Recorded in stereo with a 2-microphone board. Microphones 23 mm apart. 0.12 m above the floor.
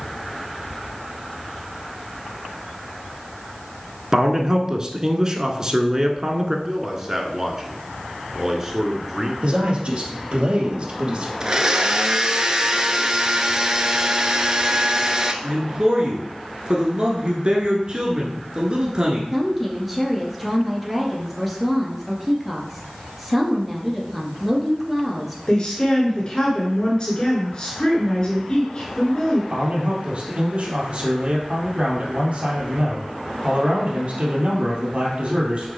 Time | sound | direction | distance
4.1 | a man speaking | 30° right (ahead or behind) | 1.2 m
6.7 | a man speaking | 20° right (ahead or behind) | 1.7 m
9.4 | a man speaking | 50° right (ahead or behind) | 2.5 m
11.4 | a blender | 30° right (ahead or behind) | 0.7 m
15.4 | a man speaking | 40° right (ahead or behind) | 1.4 m
19.3 | a woman speaking | 5° right (ahead or behind) | 2.5 m
25.5 | a woman speaking | 35° left (ahead or behind) | 1.8 m
29.5 | a man speaking | 65° right (ahead or behind) | 3 m